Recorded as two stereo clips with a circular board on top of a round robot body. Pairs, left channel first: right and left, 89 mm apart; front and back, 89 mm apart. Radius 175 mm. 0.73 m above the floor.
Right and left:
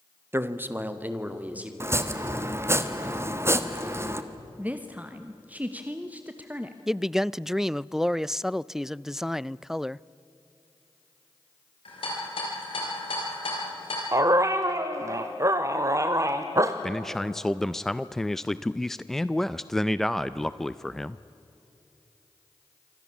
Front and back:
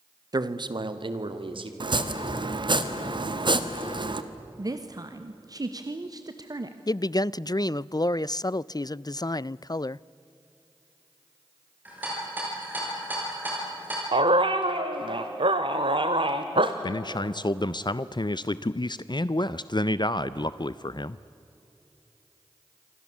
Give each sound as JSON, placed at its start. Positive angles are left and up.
{"t": 0.3, "sound": "a man speaking", "azimuth_deg": 150, "distance_m": 1.2}
{"t": 1.8, "sound": "chopping", "azimuth_deg": 150, "distance_m": 1.4}
{"t": 4.6, "sound": "a woman speaking", "azimuth_deg": 155, "distance_m": 1.4}
{"t": 6.9, "sound": "a man speaking", "azimuth_deg": 5, "distance_m": 0.5}
{"t": 11.8, "sound": "a rattle", "azimuth_deg": -110, "distance_m": 5.0}
{"t": 14.1, "sound": "a dog barking", "azimuth_deg": 150, "distance_m": 0.8}
{"t": 16.8, "sound": "a man speaking", "azimuth_deg": -5, "distance_m": 0.6}